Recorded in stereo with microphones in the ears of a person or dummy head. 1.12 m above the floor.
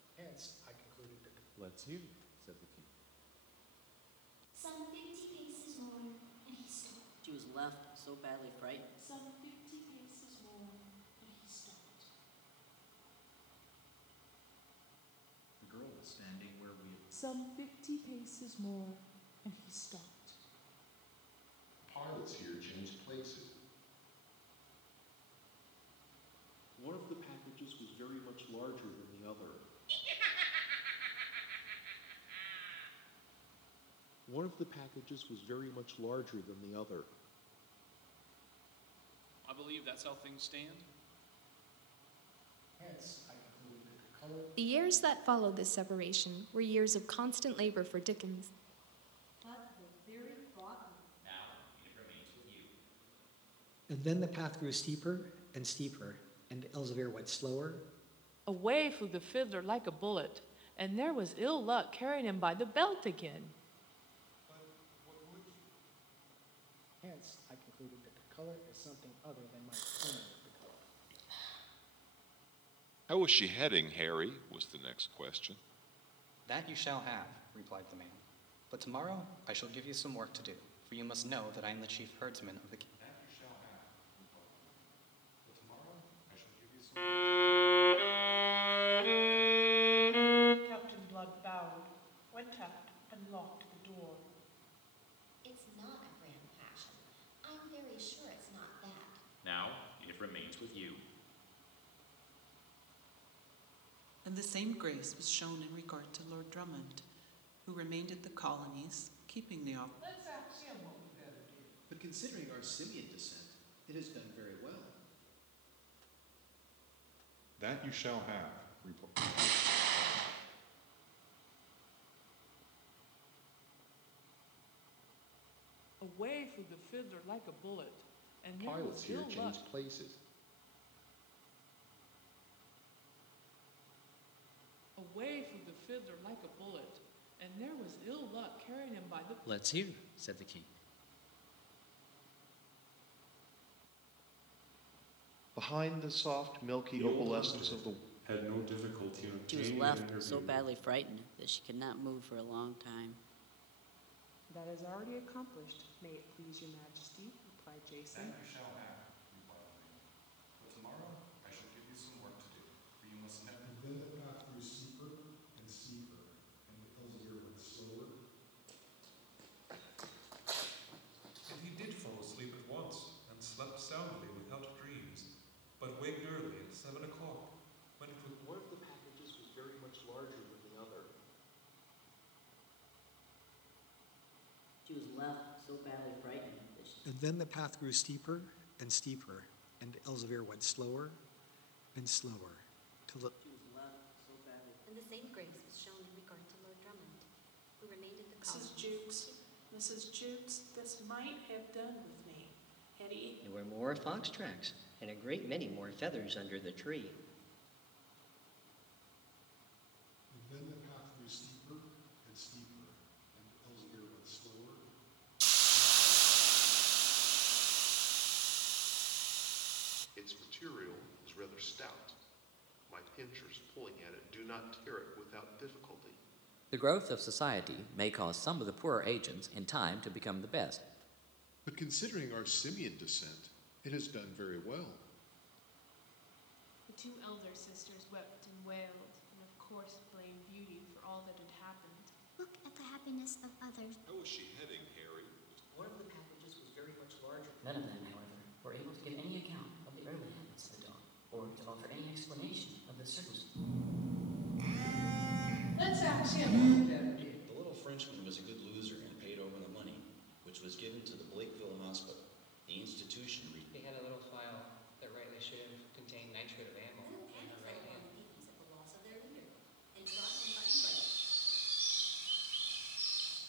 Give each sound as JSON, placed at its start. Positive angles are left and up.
{"t": 0.2, "sound": "a man speaking", "side_deg": 0, "distance_m": 4.0}
{"t": 1.6, "sound": "a man speaking", "side_deg": -15, "distance_m": 1.1}
{"t": 4.5, "sound": "a woman speaking", "side_deg": -85, "distance_m": 5.5}
{"t": 7.2, "sound": "a man speaking", "side_deg": -85, "distance_m": 2.5}
{"t": 9.0, "sound": "a woman speaking", "side_deg": 25, "distance_m": 3.5}
{"t": 15.6, "sound": "a man speaking", "side_deg": 70, "distance_m": 2.0}
{"t": 17.1, "sound": "a woman speaking", "side_deg": 15, "distance_m": 1.0}
{"t": 21.8, "sound": "a man speaking", "side_deg": 70, "distance_m": 6.0}
{"t": 26.8, "sound": "a man speaking", "side_deg": 40, "distance_m": 2.0}
{"t": 29.9, "sound": "laughter", "side_deg": -50, "distance_m": 3.5}
{"t": 34.3, "sound": "a man speaking", "side_deg": 40, "distance_m": 0.5}
{"t": 39.4, "sound": "a man speaking", "side_deg": -50, "distance_m": 1.9}
{"t": 42.8, "sound": "a man speaking", "side_deg": -15, "distance_m": 6.0}
{"t": 44.6, "sound": "a woman speaking", "side_deg": -70, "distance_m": 0.8}
{"t": 49.4, "sound": "a woman speaking", "side_deg": -5, "distance_m": 7.5}
{"t": 51.2, "sound": "a man speaking", "side_deg": -50, "distance_m": 8.0}
{"t": 53.9, "sound": "a man speaking", "side_deg": 0, "distance_m": 1.0}
{"t": 58.5, "sound": "a woman speaking", "side_deg": -5, "distance_m": 0.7}
{"t": 64.5, "sound": "a man speaking", "side_deg": -5, "distance_m": 7.0}
{"t": 67.0, "sound": "a man speaking", "side_deg": -10, "distance_m": 1.2}
{"t": 69.7, "sound": "a gasp", "side_deg": -80, "distance_m": 3.0}
{"t": 73.1, "sound": "a man speaking", "side_deg": -5, "distance_m": 0.6}
{"t": 76.5, "sound": "a man speaking", "side_deg": -20, "distance_m": 1.6}
{"t": 83.0, "sound": "a man speaking", "side_deg": 50, "distance_m": 6.5}
{"t": 87.0, "sound": "a violin", "side_deg": 10, "distance_m": 1.0}
{"t": 90.7, "sound": "a woman speaking", "side_deg": 15, "distance_m": 5.0}
{"t": 95.4, "sound": "a woman speaking", "side_deg": -35, "distance_m": 5.0}
{"t": 99.4, "sound": "a man speaking", "side_deg": 65, "distance_m": 2.5}
{"t": 104.2, "sound": "a woman speaking", "side_deg": -80, "distance_m": 1.8}
{"t": 110.0, "sound": "a woman speaking", "side_deg": -10, "distance_m": 8.5}
{"t": 111.9, "sound": "a man speaking", "side_deg": -65, "distance_m": 2.5}
{"t": 117.6, "sound": "a man speaking", "side_deg": -40, "distance_m": 1.5}
{"t": 119.2, "sound": "an explosion", "side_deg": -55, "distance_m": 2.0}
{"t": 126.0, "sound": "a woman speaking", "side_deg": 45, "distance_m": 1.0}
{"t": 128.5, "sound": "a man speaking", "side_deg": -10, "distance_m": 1.2}
{"t": 135.0, "sound": "a woman speaking", "side_deg": -50, "distance_m": 1.8}
{"t": 139.4, "sound": "a man speaking", "side_deg": 55, "distance_m": 0.9}
{"t": 145.6, "sound": "a man speaking", "side_deg": 0, "distance_m": 0.9}
{"t": 147.0, "sound": "a man speaking", "side_deg": -80, "distance_m": 2.5}
{"t": 149.5, "sound": "a man speaking", "side_deg": -75, "distance_m": 0.7}
{"t": 154.5, "sound": "a woman speaking", "side_deg": 15, "distance_m": 1.5}
{"t": 158.1, "sound": "a man speaking", "side_deg": -50, "distance_m": 6.5}
{"t": 163.6, "sound": "a man speaking", "side_deg": 60, "distance_m": 5.5}
{"t": 168.7, "sound": "running footsteps", "side_deg": -30, "distance_m": 3.0}
{"t": 171.5, "sound": "a man speaking", "side_deg": -65, "distance_m": 4.5}
{"t": 178.4, "sound": "a man speaking", "side_deg": 20, "distance_m": 4.0}
{"t": 184.9, "sound": "a man speaking", "side_deg": 50, "distance_m": 2.5}
{"t": 187.1, "sound": "a man speaking", "side_deg": 75, "distance_m": 0.6}
{"t": 193.4, "sound": "a man speaking", "side_deg": 55, "distance_m": 3.0}
{"t": 194.9, "sound": "a woman speaking", "side_deg": -15, "distance_m": 3.5}
{"t": 198.4, "sound": "a woman speaking", "side_deg": -75, "distance_m": 3.5}
{"t": 203.4, "sound": "a man speaking", "side_deg": 5, "distance_m": 2.0}
{"t": 210.3, "sound": "a man speaking", "side_deg": 45, "distance_m": 7.5}
{"t": 215.4, "sound": "a hiss", "side_deg": -85, "distance_m": 0.8}
{"t": 220.2, "sound": "a man speaking", "side_deg": 10, "distance_m": 4.0}
{"t": 226.7, "sound": "a man speaking", "side_deg": -15, "distance_m": 0.8}
{"t": 231.7, "sound": "a man speaking", "side_deg": 40, "distance_m": 1.2}
{"t": 236.9, "sound": "a woman speaking", "side_deg": 80, "distance_m": 1.6}
{"t": 242.4, "sound": "a woman speaking", "side_deg": 70, "distance_m": 1.3}
{"t": 244.1, "sound": "a man speaking", "side_deg": -65, "distance_m": 3.5}
{"t": 245.7, "sound": "a man speaking", "side_deg": 65, "distance_m": 3.5}
{"t": 247.6, "sound": "a man speaking", "side_deg": -20, "distance_m": 4.5}
{"t": 253.6, "sound": "a phone buzzing", "side_deg": -30, "distance_m": 3.0}
{"t": 255.8, "sound": "a woman speaking", "side_deg": 60, "distance_m": 6.5}
{"t": 257.4, "sound": "a man speaking", "side_deg": -40, "distance_m": 4.5}
{"t": 263.7, "sound": "a man speaking", "side_deg": 40, "distance_m": 5.0}
{"t": 267.0, "sound": "a woman speaking", "side_deg": -70, "distance_m": 5.5}
{"t": 270.1, "sound": "a bird", "side_deg": -15, "distance_m": 4.0}